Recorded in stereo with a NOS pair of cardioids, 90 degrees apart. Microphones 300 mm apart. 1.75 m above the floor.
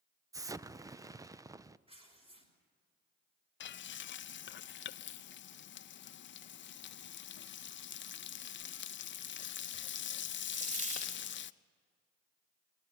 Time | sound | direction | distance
0.3 | an explosion | 10° right | 0.5 m
1.9 | tearing paper | 20° right | 5 m
3.6 | frying | 40° left | 0.5 m
10.5 | a dropped coin | 25° right | 4 m